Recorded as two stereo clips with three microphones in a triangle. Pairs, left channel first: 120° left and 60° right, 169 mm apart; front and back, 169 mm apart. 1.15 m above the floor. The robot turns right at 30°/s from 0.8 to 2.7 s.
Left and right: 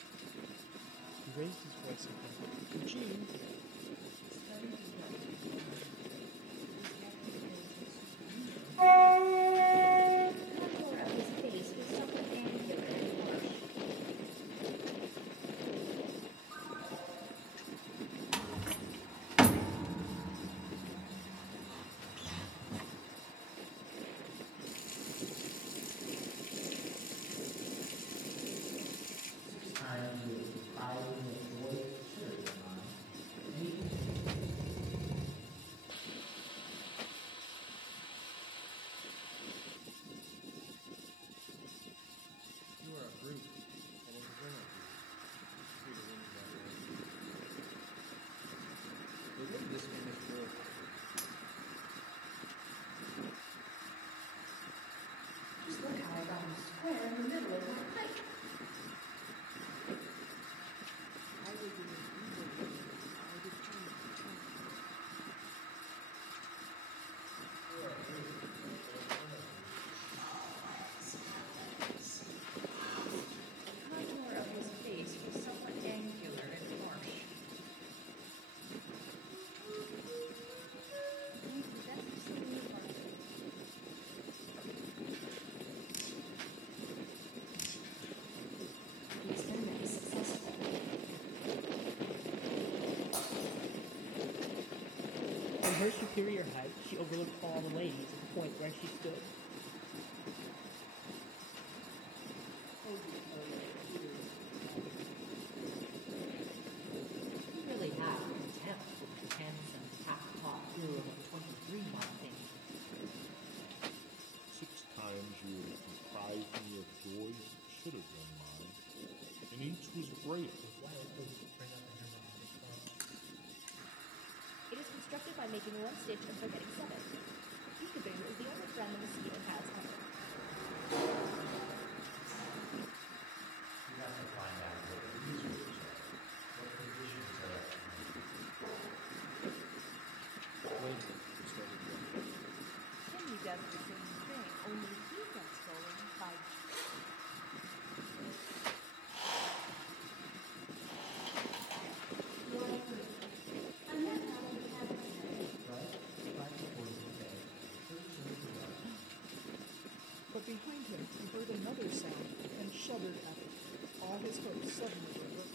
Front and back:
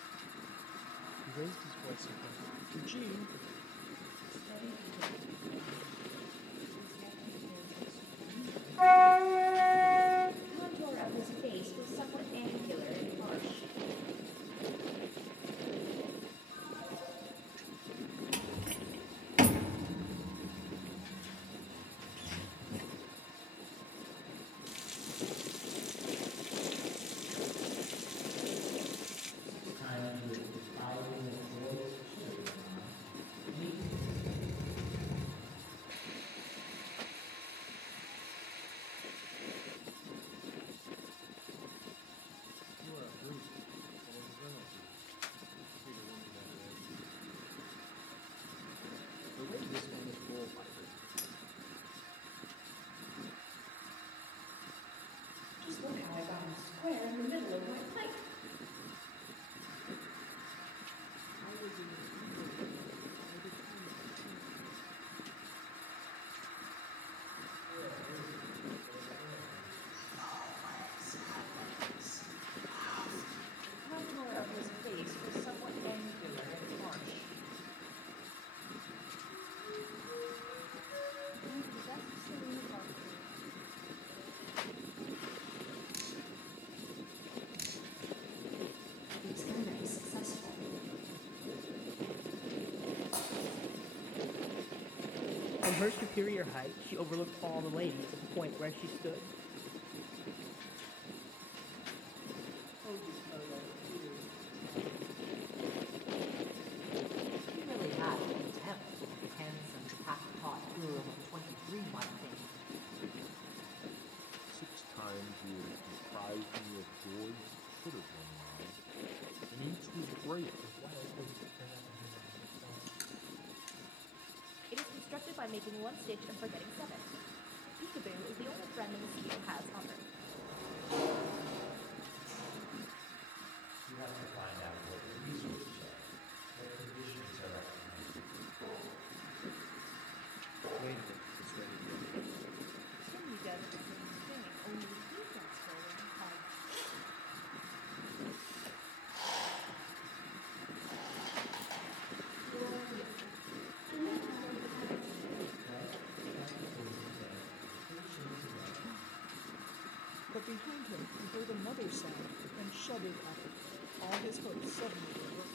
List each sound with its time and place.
1.3 s a man speaking: 65° right, 0.5 m; by 3.3 s 25° right, 0.5 m
4.2 s a woman speaking: 30° right, 2 m
8.8 s a flute: 95° right, 0.5 m
10.4 s a woman speaking: 40° right, 2.5 m
16.5 s a ringtone: 45° left, 8 m
18.3 s a door slam: 145° right, 1.0 m
24.7 s a running tap: 95° left, 0.9 m
29.4 s a man speaking: 45° left, 8 m
33.8 s a drill: 5° left, 3.5 m
35.9 s a hiss: straight behind, 0.9 m
42.8 s a man speaking: 40° right, 1.2 m
49.4 s a man speaking: 65° right, 2 m
51.2 s a dropped coin: 25° left, 0.7 m
55.6 s a woman speaking: 130° left, 5 m
61.4 s a woman speaking: 15° left, 1.2 m
67.7 s a man speaking: 160° left, 4 m
69.9 s whispering: 105° right, 2 m
73.7 s a woman speaking: 65° right, 3 m
79.3 s a flute: 10° left, 3.5 m
81.3 s a woman speaking: 65° right, 1.4 m
85.9 s dripping: 160° left, 0.8 m
89.2 s a woman speaking: 70° left, 2.5 m
93.1 s breaking glass: 75° left, 10 m
95.7 s a man speaking: 80° left, 0.8 m
102.6 s a woman speaking: 85° left, 2.5 m
107.5 s a woman speaking: 90° right, 2 m
114.5 s a man speaking: 50° right, 0.8 m
120.6 s a man speaking: 45° right, 3 m
122.9 s crushing: 20° left, 2 m
124.7 s a woman speaking: 100° right, 1.6 m
130.1 s a sliding door: 125° left, 8.5 m
133.9 s a man speaking: 65° left, 6.5 m
138.6 s a clink: 120° left, 8 m
140.8 s a man speaking: 5° right, 0.9 m
143.0 s a woman speaking: 145° right, 1.4 m
146.7 s keys jangling: 135° left, 3 m
149.1 s a rattle: 70° left, 4.5 m
152.5 s a woman speaking: 40° left, 8.5 m
155.7 s a man speaking: 40° left, 7.5 m
158.8 s a gasp: 105° right, 1.2 m
160.3 s a woman speaking: 35° right, 0.8 m